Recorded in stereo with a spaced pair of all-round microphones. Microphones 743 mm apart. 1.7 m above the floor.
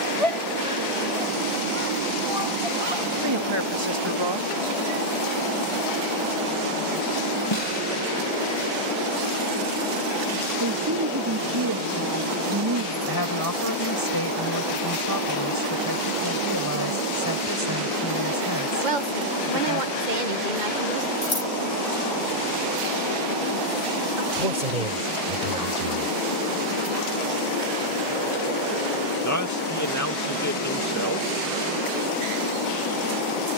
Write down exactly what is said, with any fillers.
For your purposes, Mister Ross. I have an operating estate on North of Metropolis, which I quickly realized set this in a few minutes hence. Well, when I want to say anything, I can lose it. Of course it is. I belong to you. Does he announce it himself?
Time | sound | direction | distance
0.2 | a shout | 50° left (ahead or behind) | ?
3.2 | a man speaking | 35° right (ahead or behind) | ?
7.5 | a snare drum | 35° left (ahead or behind) | ?
10.6 | a woman speaking | 25° right (ahead or behind) | ?
13.1 | a woman speaking | 30° left (ahead or behind) | ?
18.8 | a woman speaking | 80° right | ?
21.2 | scissors | 75° left (ahead or behind) | ?
24.2 | a man speaking | 85° right | ?
29.2 | a man speaking | 20° left (ahead or behind) | ?